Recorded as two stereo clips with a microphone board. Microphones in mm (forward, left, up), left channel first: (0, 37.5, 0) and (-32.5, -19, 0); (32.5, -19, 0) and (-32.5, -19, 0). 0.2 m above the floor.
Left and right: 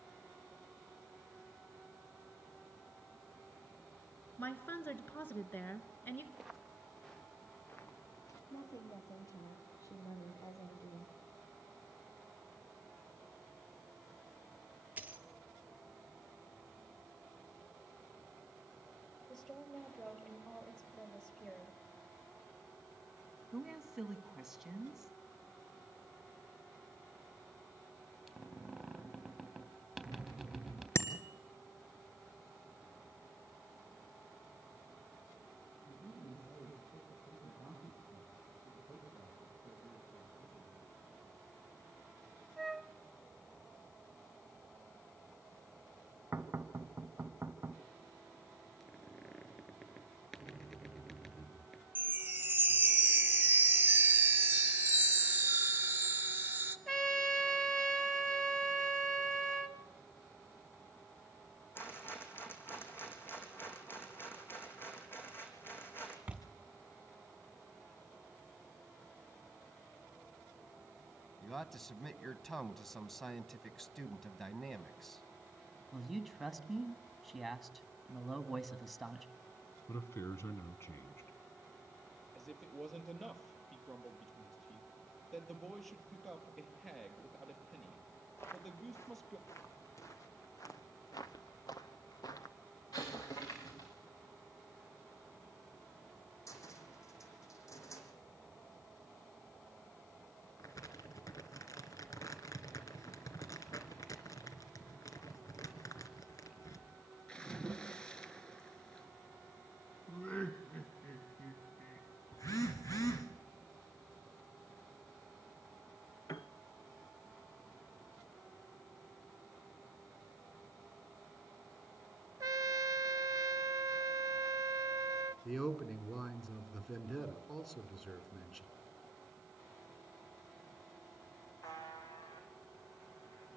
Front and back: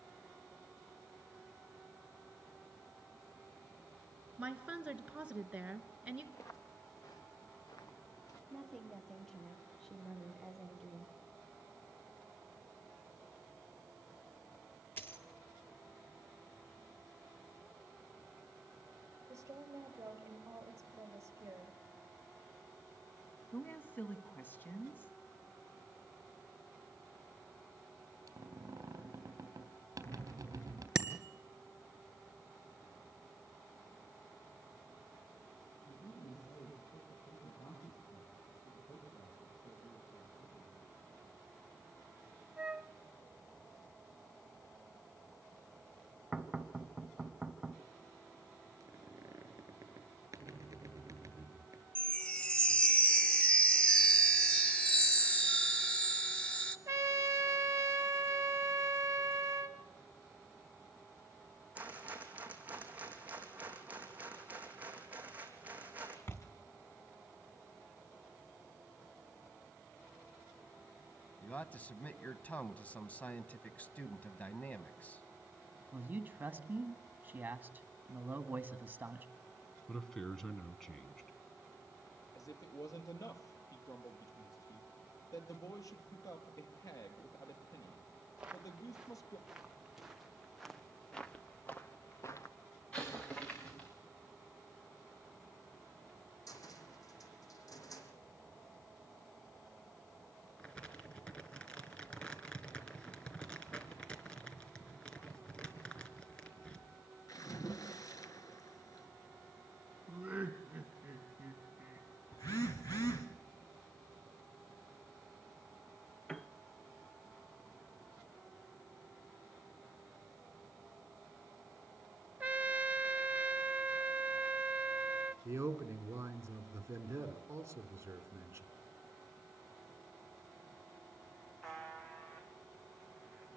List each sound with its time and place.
4.4 s a woman speaking: 110° left, 2.5 m
6.3 s footsteps: 35° right, 2.5 m; by 8.4 s 30° left, 1.5 m
8.5 s a woman speaking: 85° left, 4.5 m
15.0 s a dropped coin: 60° right, 1.9 m
19.3 s a woman speaking: 140° left, 5 m
23.5 s a woman speaking: 45° right, 1.8 m
28.3 s a squeak: 150° left, 3.5 m
30.9 s a bicycle bell: 100° left, 2 m
35.9 s a man speaking: 10° right, 8 m
42.6 s a flute: 150° left, 0.5 m
46.3 s knocking: 105° right, 1.7 m
48.8 s a squeak: 145° left, 6 m
52.0 s a chime: 70° right, 1.5 m
56.9 s a trumpet: 140° left, 2.5 m
61.8 s a rattle: 115° left, 4 m
66.3 s a thud: 50° right, 6 m
71.4 s a man speaking: 25° right, 1.2 m
75.9 s a man speaking: 150° left, 1.6 m
79.9 s a man speaking: 80° left, 1.4 m
82.3 s a man speaking: 30° right, 3.5 m
88.4 s footsteps: 105° left, 4.5 m; by 92.6 s 30° left, 1.6 m
92.9 s an explosion: 70° left, 8 m
96.5 s a cupboard door: 25° left, 4.5 m
100.6 s crumpling: 70° left, 3 m
107.3 s a splash: 15° right, 1.8 m
110.1 s laughter: 120° left, 1.9 m
112.3 s a phone buzzing: 25° left, 3 m
116.3 s a piano: 75° left, 0.7 m
122.4 s a trumpet: 115° right, 0.5 m
125.5 s a man speaking: 145° left, 2.5 m
131.6 s a buzzer: 85° left, 4 m